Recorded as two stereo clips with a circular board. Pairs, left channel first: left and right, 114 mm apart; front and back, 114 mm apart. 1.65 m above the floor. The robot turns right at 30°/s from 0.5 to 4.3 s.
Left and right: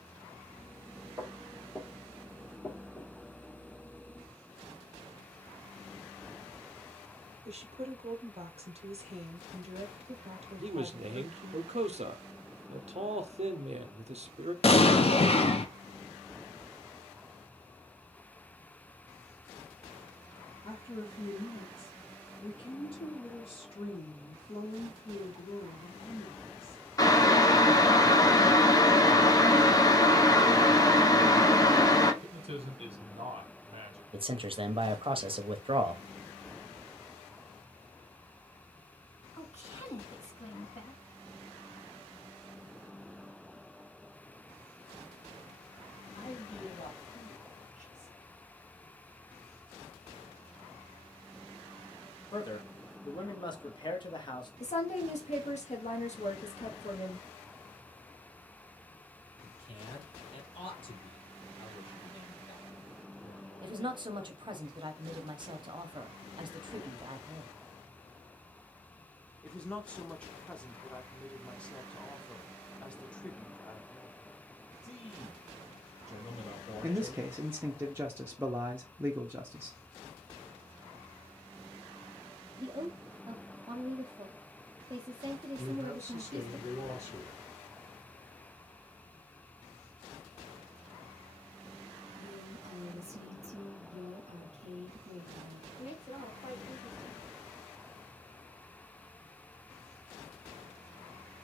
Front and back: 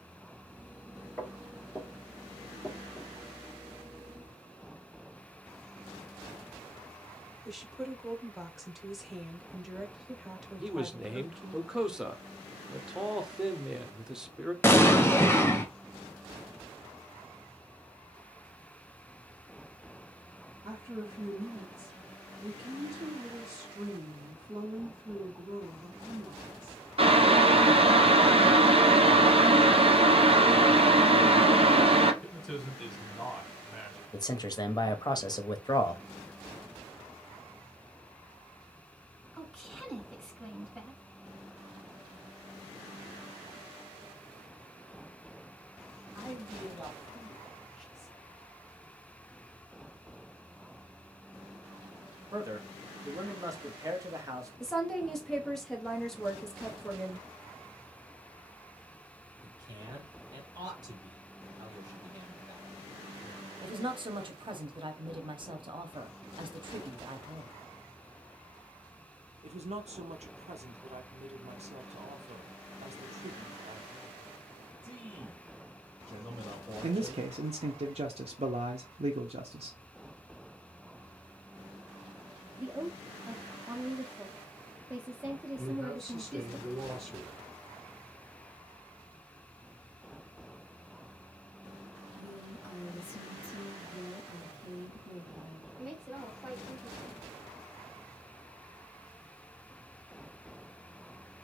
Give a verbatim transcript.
She put a golden box into his hand and directed the pathway. He was named Hokosa, a tall, thin man with a spirit. After a few minutes, we came to a little stream flowing through a grove of hemlocks. Hypnotism is not magic. It centers them by a process of withdrawal. Further, the women must repair to the house. The Sunday newspaper's headliner's work is kept for him. It can and ought to be. I would begin with that. It is not so much a present that I permitted myself to offer as the tribute I pay. It is not so much a present that I permitted myself to offer as the tribute I pay. In this case, instinctive justice belies legal justice. The oath of Henri the Fourth places sanctity similar to confused. It makes it all quite interesting.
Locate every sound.
1.2 s footsteps: 65° right, 1.7 m; by 3.1 s 120° left, 1.8 m
7.5 s a woman speaking: 90° right, 0.8 m
10.6 s a man speaking: 95° right, 0.6 m
14.6 s an explosion: 65° left, 0.5 m
20.6 s a woman speaking: 115° left, 1.1 m
27.0 s boiling: 150° left, 0.6 m
32.2 s a man speaking: 85° right, 0.9 m
34.1 s a man speaking: 50° right, 0.5 m
39.3 s a woman speaking: 80° left, 2 m
46.1 s a man speaking: 90° left, 1.9 m
52.3 s a man speaking: 125° left, 0.9 m
54.6 s a woman speaking: 85° left, 1.0 m
59.4 s a man speaking: 130° left, 1.3 m
63.6 s a woman speaking: 135° right, 0.7 m
69.4 s a woman speaking: 170° left, 0.7 m
74.8 s a man speaking: 85° left, 1.8 m
76.8 s a man speaking: 160° right, 0.5 m
82.6 s a woman speaking: 120° right, 0.5 m
85.6 s a man speaking: 85° left, 2 m
92.2 s a woman speaking: 75° right, 0.6 m
95.8 s a woman speaking: 80° left, 2 m